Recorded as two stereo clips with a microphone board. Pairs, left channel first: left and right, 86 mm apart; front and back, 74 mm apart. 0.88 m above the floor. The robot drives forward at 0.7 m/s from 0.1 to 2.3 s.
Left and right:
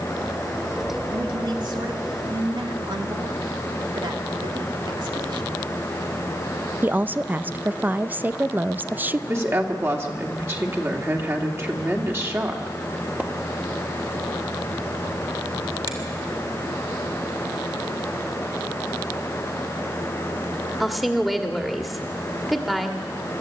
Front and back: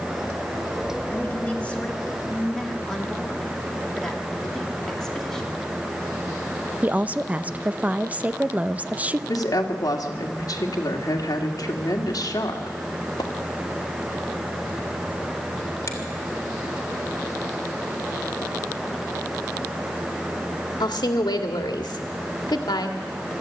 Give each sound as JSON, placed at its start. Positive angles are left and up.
{"t": 1.1, "sound": "a woman speaking", "azimuth_deg": -60, "distance_m": 2.5}
{"t": 6.8, "sound": "a woman speaking", "azimuth_deg": -135, "distance_m": 0.5}
{"t": 9.3, "sound": "a woman speaking", "azimuth_deg": -30, "distance_m": 2.0}
{"t": 13.2, "sound": "a splash", "azimuth_deg": -20, "distance_m": 1.7}
{"t": 15.9, "sound": "a finger snap", "azimuth_deg": -50, "distance_m": 3.0}
{"t": 20.8, "sound": "a woman speaking", "azimuth_deg": 0, "distance_m": 1.8}